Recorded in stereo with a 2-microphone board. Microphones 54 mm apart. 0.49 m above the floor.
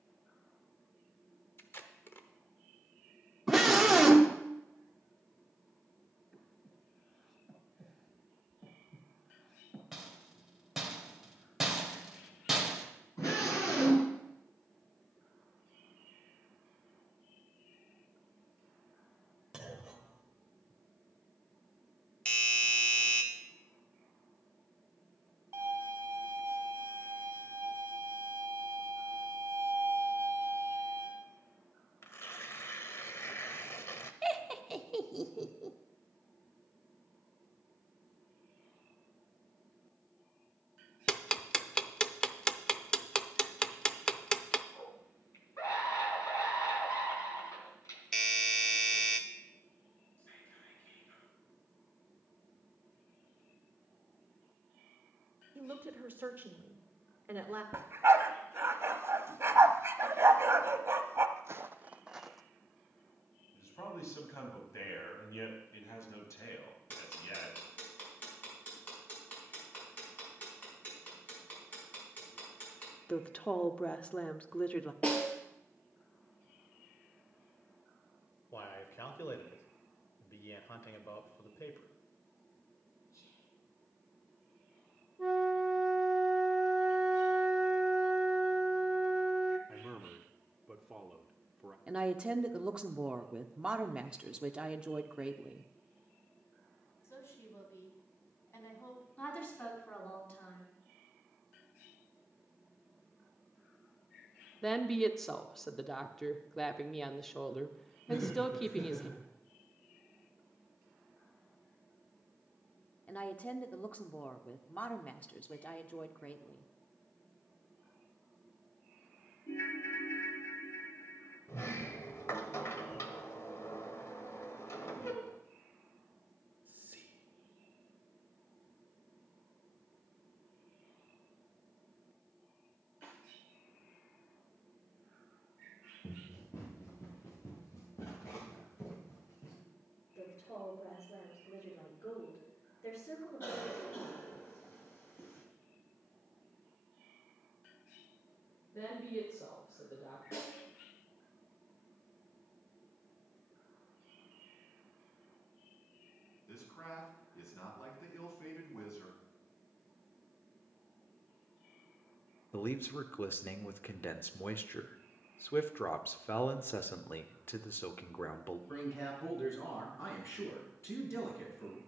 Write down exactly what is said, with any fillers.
He looked at her searchingly, and at last... It's probably some kind of a bear, and yet it has no tail, as yet. The tall brass lamps glittered like... Why, I've calculated it, and began hunting about for the paper. I murmured, but followed. For... And I attended the Luxembourg with modern masters, which I enjoyed greatly. So she will be, and I hope... Neither spoke for a long time. Then be it so, said the doctor, clapping me on the shoulder, and still keeping his hand. And I attended the Luxembourg with modern masters, which I enjoyed greatly. The tall brass lamps glittered like gold. Their circle of... Then be it so, said the doctor. This craft is not like the ill-fated Whizzer. The leaves were glistening with condensed moisture. Swift drops fell incessantly to the soaking ground below. Frame cap holders are, I am sure, too delicate for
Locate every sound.
1.6 s tape being pulled: 45° left (ahead or behind), 1.0 m
3.5 s a scream: 5° right (ahead or behind), 0.9 m
6.3 s breathing: 5° left (ahead or behind), 2 m
9.9 s a rattle: 5° right (ahead or behind), 2 m
13.2 s a scream: 75° left (ahead or behind), 7 m
19.5 s a clunk: 15° right (ahead or behind), 1.4 m
22.2 s a doorbell: 20° left (ahead or behind), 1.7 m
25.5 s a violin: 55° right (ahead or behind), 2.5 m
32.0 s tearing paper: 50° left (ahead or behind), 0.8 m
34.2 s laughter: 5° right (ahead or behind), 0.7 m
41.1 s ticking: 15° left (ahead or behind), 0.6 m
44.7 s a scream: 75° left (ahead or behind), 4 m
48.1 s a doorbell: 10° left (ahead or behind), 1.3 m
50.2 s whispering: 35° left (ahead or behind), 7 m
55.5 s a woman speaking: 40° right (ahead or behind), 1.6 m
57.7 s a dog barking: 55° right (ahead or behind), 1.0 m
61.4 s footsteps: 55° right (ahead or behind), 0.8 m; by 62.5 s 5° left (ahead or behind), 1.0 m
63.5 s a man speaking: 70° left (ahead or behind), 3.5 m
66.9 s ticking: 35° left (ahead or behind), 5 m
73.1 s a woman speaking: 25° left (ahead or behind), 0.7 m
75.0 s a snare drum: 25° left (ahead or behind), 3 m
78.5 s a man speaking: 60° left (ahead or behind), 1.6 m
83.1 s whispering: 80° left, 6 m
85.2 s a flute: 5° right (ahead or behind), 1.0 m
89.7 s a man speaking: centre (ahead or behind), 0.8 m
91.9 s a woman speaking: 20° right (ahead or behind), 0.7 m
97.0 s a woman speaking: 60° left (ahead or behind), 3.5 m
99.2 s a woman speaking: 35° left (ahead or behind), 4 m
104.6 s a woman speaking: 5° left (ahead or behind), 0.7 m
108.1 s laughter: 70° left (ahead or behind), 8.5 m
113.1 s a woman speaking: 25° left (ahead or behind), 0.9 m
119.5 s a ringtone: 65° left (ahead or behind), 1.0 m
121.5 s a sliding door: 60° left (ahead or behind), 1.3 m
126.7 s whispering: 35° right (ahead or behind), 1.6 m
133.0 s a snare drum: 45° left (ahead or behind), 5 m
136.0 s running footsteps: 70° left (ahead or behind), 5 m; by 139.6 s 60° left (ahead or behind), 7 m
140.2 s a woman speaking: 70° left (ahead or behind), 8.5 m
143.4 s a cough: 45° left (ahead or behind), 3.5 m
148.7 s a woman speaking: 55° left (ahead or behind), 7 m
150.3 s a snare drum: 55° left (ahead or behind), 6.5 m
156.5 s a man speaking: 65° left (ahead or behind), 5.5 m
162.5 s a man speaking: 40° left (ahead or behind), 0.9 m
168.7 s a man speaking: 60° left (ahead or behind), 5 m